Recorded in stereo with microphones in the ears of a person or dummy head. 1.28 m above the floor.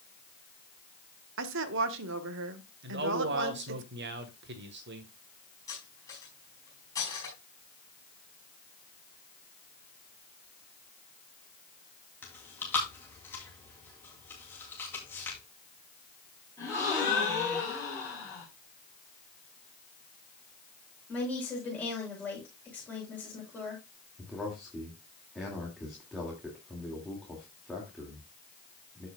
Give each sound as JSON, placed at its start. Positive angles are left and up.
{"t": 1.4, "sound": "a woman speaking", "side_deg": -65, "distance_m": 1.1}
{"t": 2.8, "sound": "a man speaking", "side_deg": -60, "distance_m": 1.2}
{"t": 5.7, "sound": "cutlery clinking", "side_deg": 15, "distance_m": 5.5}
{"t": 12.2, "sound": "chewing", "side_deg": 10, "distance_m": 2.5}
{"t": 16.6, "sound": "a gasp", "side_deg": 10, "distance_m": 6.5}
{"t": 21.1, "sound": "a woman speaking", "side_deg": 5, "distance_m": 6.0}
{"t": 24.2, "sound": "a man speaking", "side_deg": 0, "distance_m": 2.0}